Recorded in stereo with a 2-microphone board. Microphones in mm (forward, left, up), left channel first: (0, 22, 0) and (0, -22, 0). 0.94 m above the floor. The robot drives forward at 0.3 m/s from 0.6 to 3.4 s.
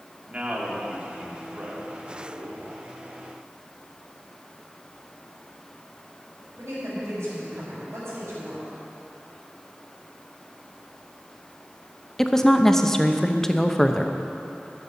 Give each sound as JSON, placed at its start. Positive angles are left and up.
{"t": 0.3, "sound": "a man speaking", "side_deg": -30, "distance_m": 2.5}
{"t": 6.6, "sound": "a woman speaking", "side_deg": -85, "distance_m": 5.0}
{"t": 12.2, "sound": "a woman speaking", "side_deg": 10, "distance_m": 0.7}